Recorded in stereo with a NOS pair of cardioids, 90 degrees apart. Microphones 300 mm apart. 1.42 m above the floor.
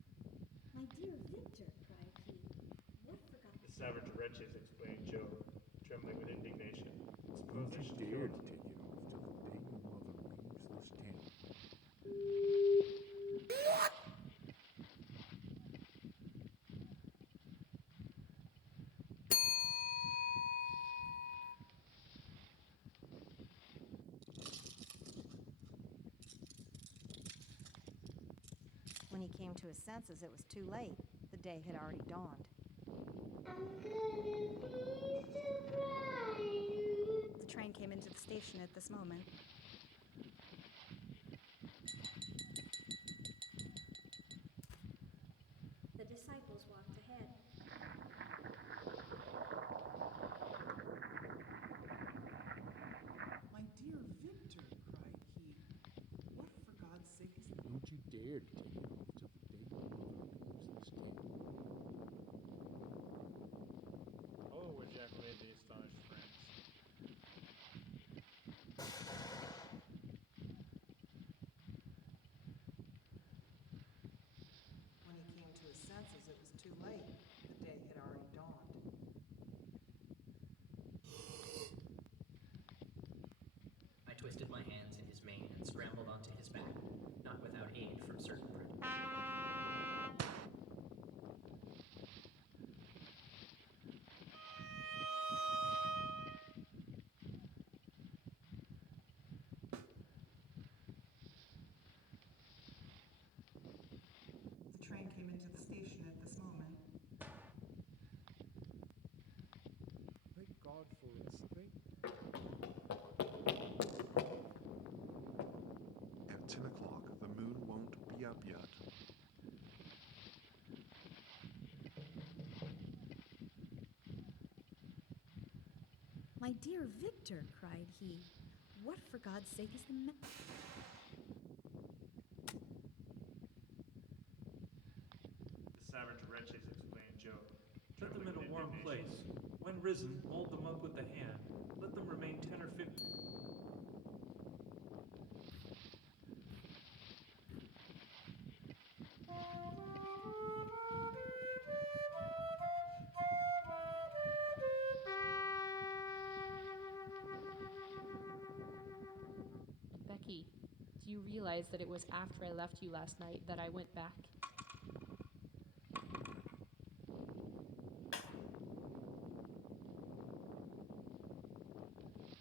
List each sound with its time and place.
0.7 s a woman speaking: 30° left, 3.5 m; by 3.5 s 50° left, 4 m
3.6 s a man speaking: 35° left, 4 m
7.5 s a man speaking: 10° right, 0.7 m
12.1 s an alarm: 25° left, 1.4 m
13.5 s a shout: 30° right, 1.5 m
19.3 s a bell: 30° left, 0.7 m
24.2 s a pop: 70° right, 6.5 m
29.1 s a woman speaking: straight ahead, 0.9 m
33.5 s singing: straight ahead, 3.5 m
37.4 s a woman speaking: 45° left, 0.8 m
41.9 s tapping: 15° right, 0.8 m
44.6 s tearing paper: 50° left, 1.4 m
46.0 s a woman speaking: 45° right, 4.5 m
47.6 s boiling: 40° right, 1.2 m
53.5 s a woman speaking: 65° right, 3 m
57.7 s a man speaking: 15° right, 0.6 m
64.5 s a man speaking: 15° right, 1.6 m
68.8 s an explosion: 15° left, 3.5 m
75.0 s a woman speaking: 60° left, 6 m
81.0 s breathing: 70° right, 1.1 m
84.1 s a man speaking: 60° right, 7 m
88.8 s a trumpet: 5° right, 2.5 m
90.2 s a gunshot: 55° right, 1.0 m
94.3 s a violin: 45° right, 2.5 m
99.7 s a snare drum: 70° right, 1.3 m
104.7 s a woman speaking: 55° right, 8 m
107.2 s a gunshot: 5° right, 2.5 m
110.3 s a man speaking: 60° right, 0.8 m
112.0 s running footsteps: 65° left, 5 m
116.3 s a man speaking: 55° right, 1.2 m
121.7 s knocking: 20° right, 3.5 m
126.4 s a woman speaking: 50° left, 0.9 m
130.2 s an explosion: 60° right, 2 m
132.5 s tapping: 65° left, 0.5 m
135.8 s a man speaking: 70° right, 4 m
138.0 s a man speaking: 55° right, 4.5 m
143.0 s a bicycle bell: 50° left, 3.5 m
145.5 s a thud: 60° left, 4 m
149.3 s a flute: 20° right, 3.5 m
155.1 s a trumpet: 10° left, 0.7 m
159.9 s a woman speaking: 15° right, 1.1 m
164.4 s a dropped coin: 5° right, 4 m
168.1 s breaking glass: 45° left, 3.5 m